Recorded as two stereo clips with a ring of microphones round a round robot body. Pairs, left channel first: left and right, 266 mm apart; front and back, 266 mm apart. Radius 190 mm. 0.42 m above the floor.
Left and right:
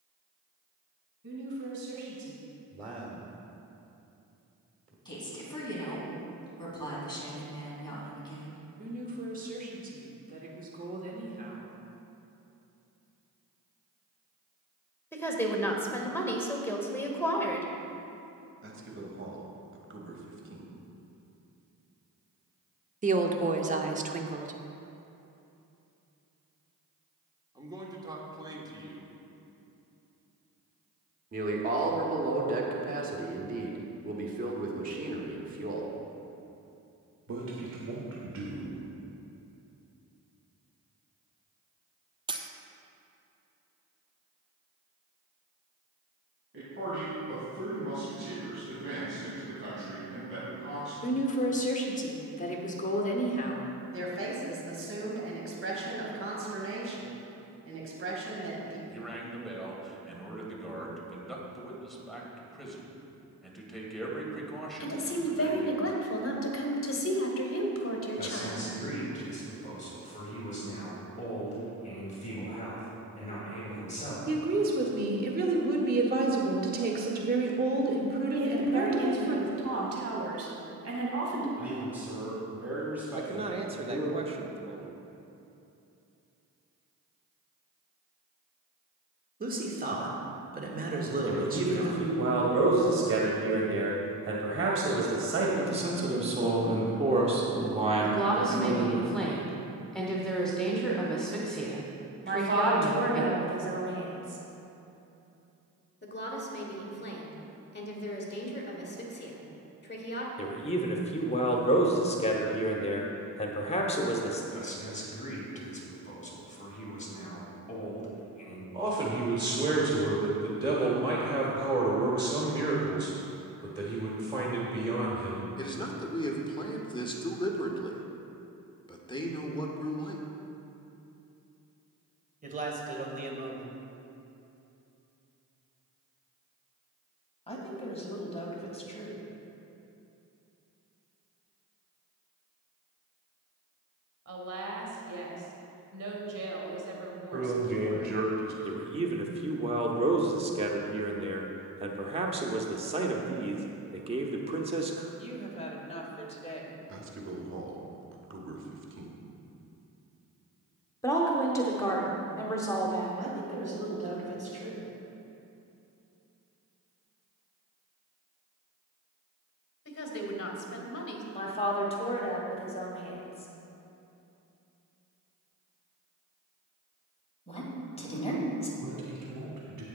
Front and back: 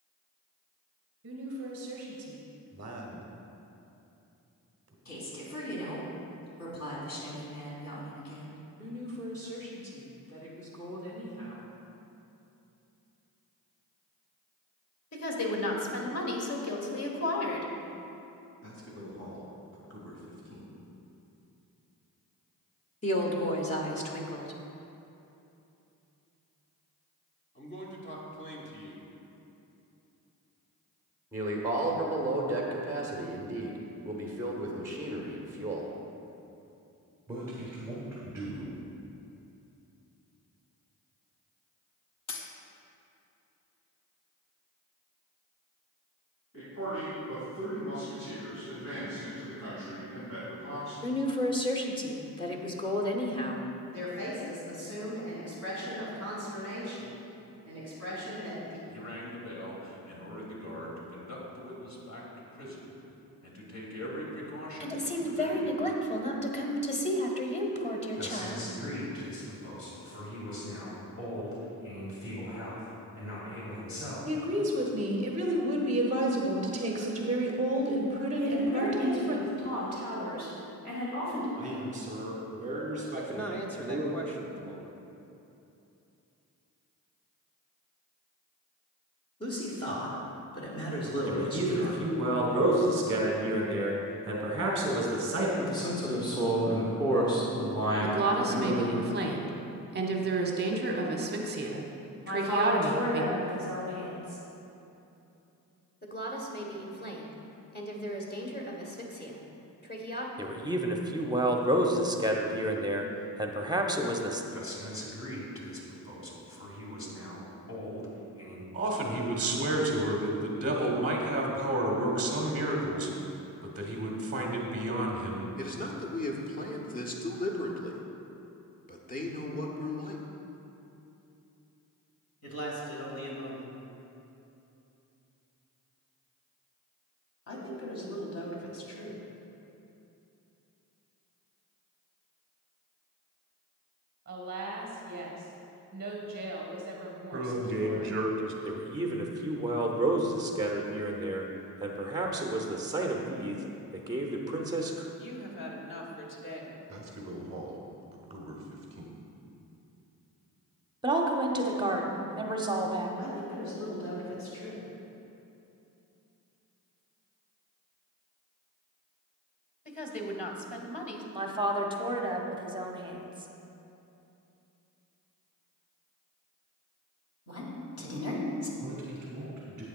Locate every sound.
1.2 s a woman speaking: 135° right, 2 m
2.7 s a man speaking: 135° right, 1.2 m
5.0 s a woman speaking: 15° left, 3.5 m
8.8 s a woman speaking: 70° right, 1.4 m
15.1 s a woman speaking: 10° left, 1.8 m
18.6 s a man speaking: 55° right, 2.5 m
23.0 s a woman speaking: 50° right, 0.9 m
27.6 s a man speaking: 30° right, 1.5 m
31.3 s a man speaking: 110° right, 1.3 m
37.3 s a man speaking: 100° right, 1.1 m
42.3 s a dropped coin: 15° right, 1.2 m
46.5 s a man speaking: 50° right, 4 m
51.0 s a woman speaking: 60° left, 1.3 m
53.9 s a woman speaking: 55° right, 3 m
58.9 s a man speaking: straight ahead, 2.5 m
64.8 s a woman speaking: 65° left, 1.8 m
68.2 s a man speaking: 30° left, 3 m
74.3 s a woman speaking: 130° right, 1.1 m
78.4 s a woman speaking: 65° right, 3 m
81.6 s a man speaking: 165° right, 1.4 m
83.1 s a man speaking: 75° right, 0.7 m
89.4 s a man speaking: 60° right, 1.4 m
91.2 s a man speaking: 130° right, 1.9 m
95.6 s a man speaking: 60° right, 1.4 m
98.0 s a woman speaking: 175° left, 0.9 m
102.2 s a woman speaking: 45° right, 3 m
106.0 s a woman speaking: 45° left, 1.6 m
110.4 s a man speaking: 125° left, 0.9 m
114.5 s a man speaking: 30° left, 3.5 m
118.7 s a man speaking: 150° right, 1.1 m
125.6 s a man speaking: 30° left, 1.2 m
132.4 s a man speaking: 35° right, 2 m
137.5 s a woman speaking: 25° left, 3 m
144.2 s a woman speaking: 125° right, 1.7 m
147.3 s a man speaking: 140° right, 1.3 m
148.6 s a man speaking: 125° right, 0.8 m
155.2 s a woman speaking: 30° left, 2.0 m
156.9 s a man speaking: 115° right, 1.2 m
161.0 s a woman speaking: 145° left, 1.0 m
163.2 s a woman speaking: 30° right, 3.5 m
169.8 s a woman speaking: 60° left, 2 m
171.3 s a woman speaking: 130° left, 1.0 m
177.5 s a woman speaking: 25° left, 3 m
178.8 s a man speaking: 110° right, 3 m